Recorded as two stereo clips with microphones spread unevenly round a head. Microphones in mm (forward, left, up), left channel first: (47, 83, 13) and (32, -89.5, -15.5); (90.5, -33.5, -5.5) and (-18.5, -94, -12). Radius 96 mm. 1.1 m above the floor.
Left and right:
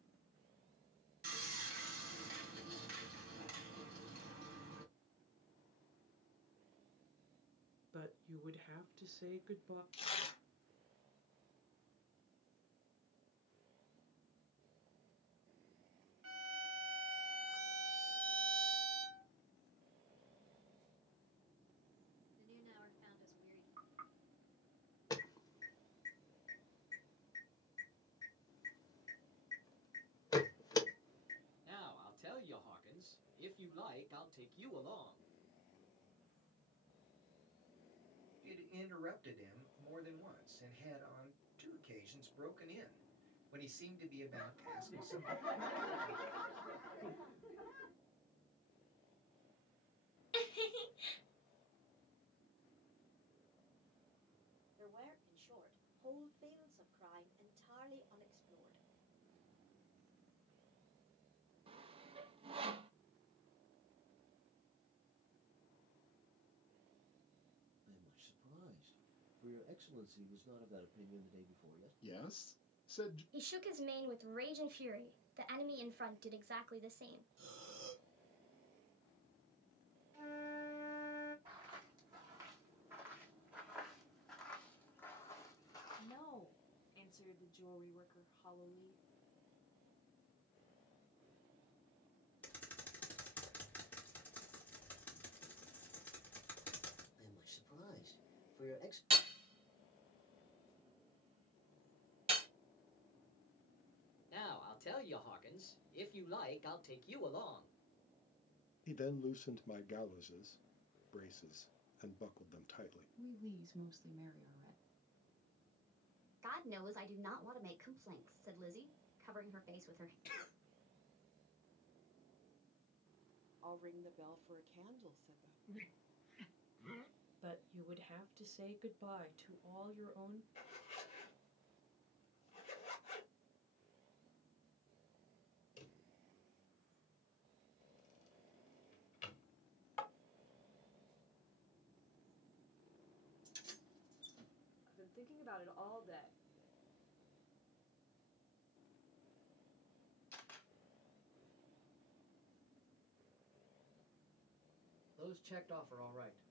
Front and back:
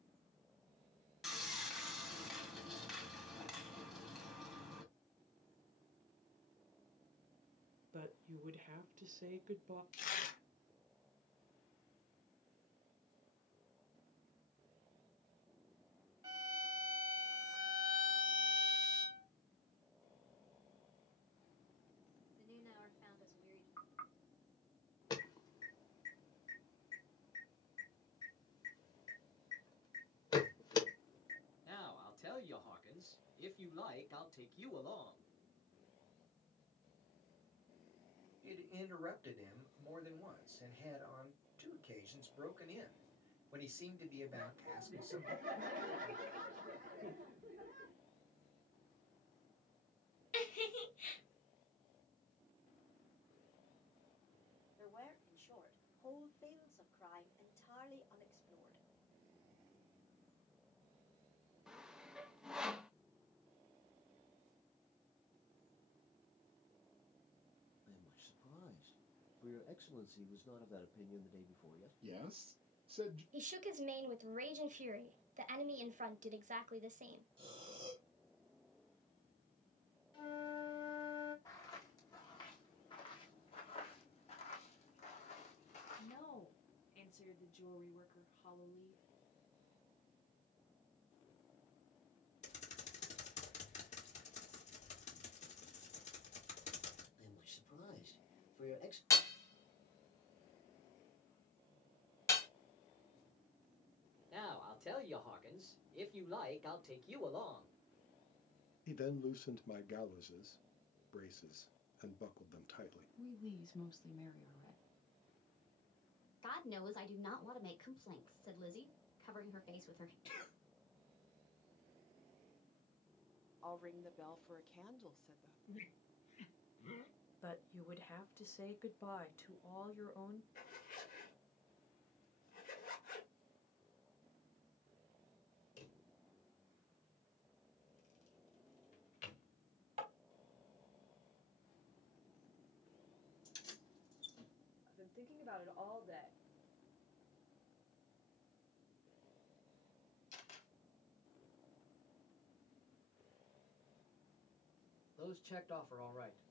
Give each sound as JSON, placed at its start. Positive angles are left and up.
{"t": 1.2, "sound": "sawing", "azimuth_deg": -65, "distance_m": 3.0}
{"t": 7.9, "sound": "a woman speaking", "azimuth_deg": -135, "distance_m": 0.9}
{"t": 9.9, "sound": "tearing paper", "azimuth_deg": 25, "distance_m": 0.7}
{"t": 16.2, "sound": "a violin", "azimuth_deg": -100, "distance_m": 1.9}
{"t": 22.4, "sound": "a woman speaking", "azimuth_deg": -45, "distance_m": 3.0}
{"t": 23.8, "sound": "knocking", "azimuth_deg": -45, "distance_m": 3.5}
{"t": 25.1, "sound": "an alarm", "azimuth_deg": 20, "distance_m": 1.0}
{"t": 31.6, "sound": "a man speaking", "azimuth_deg": -30, "distance_m": 3.5}
{"t": 38.4, "sound": "a man speaking", "azimuth_deg": -85, "distance_m": 2.5}
{"t": 44.3, "sound": "laughter", "azimuth_deg": 175, "distance_m": 0.7}
{"t": 50.3, "sound": "a giggle", "azimuth_deg": 25, "distance_m": 2.0}
{"t": 54.8, "sound": "a woman speaking", "azimuth_deg": -40, "distance_m": 3.0}
{"t": 61.7, "sound": "sawing", "azimuth_deg": -70, "distance_m": 0.5}
{"t": 67.9, "sound": "a man speaking", "azimuth_deg": -45, "distance_m": 0.8}
{"t": 72.0, "sound": "a man speaking", "azimuth_deg": 155, "distance_m": 0.6}
{"t": 73.3, "sound": "a woman speaking", "azimuth_deg": -135, "distance_m": 1.0}
{"t": 77.4, "sound": "breathing", "azimuth_deg": -100, "distance_m": 1.8}
{"t": 80.1, "sound": "a flute", "azimuth_deg": -20, "distance_m": 2.5}
{"t": 81.5, "sound": "footsteps", "azimuth_deg": -30, "distance_m": 3.0}
{"t": 86.0, "sound": "a woman speaking", "azimuth_deg": 15, "distance_m": 1.2}
{"t": 92.4, "sound": "typing on a keyboard", "azimuth_deg": 5, "distance_m": 2.5}
{"t": 97.2, "sound": "a man speaking", "azimuth_deg": 15, "distance_m": 2.5}
{"t": 99.1, "sound": "hammering", "azimuth_deg": -35, "distance_m": 2.0}
{"t": 104.3, "sound": "a man speaking", "azimuth_deg": 125, "distance_m": 1.1}
{"t": 108.9, "sound": "a man speaking", "azimuth_deg": 35, "distance_m": 0.7}
{"t": 113.2, "sound": "a woman speaking", "azimuth_deg": -25, "distance_m": 3.0}
{"t": 116.4, "sound": "a woman speaking", "azimuth_deg": -20, "distance_m": 3.0}
{"t": 120.2, "sound": "a cough", "azimuth_deg": 70, "distance_m": 0.8}
{"t": 123.6, "sound": "a woman speaking", "azimuth_deg": -55, "distance_m": 0.8}
{"t": 125.7, "sound": "a squeak", "azimuth_deg": -5, "distance_m": 0.8}
{"t": 127.4, "sound": "a woman speaking", "azimuth_deg": -45, "distance_m": 1.2}
{"t": 130.6, "sound": "a zipper", "azimuth_deg": 35, "distance_m": 1.9}
{"t": 135.8, "sound": "a drawer", "azimuth_deg": 50, "distance_m": 1.4}
{"t": 140.0, "sound": "tapping", "azimuth_deg": 155, "distance_m": 1.2}
{"t": 143.4, "sound": "keys jangling", "azimuth_deg": -30, "distance_m": 2.5}
{"t": 144.9, "sound": "a woman speaking", "azimuth_deg": 165, "distance_m": 1.0}
{"t": 150.3, "sound": "a camera shutter", "azimuth_deg": 10, "distance_m": 2.0}
{"t": 155.2, "sound": "a man speaking", "azimuth_deg": -30, "distance_m": 3.0}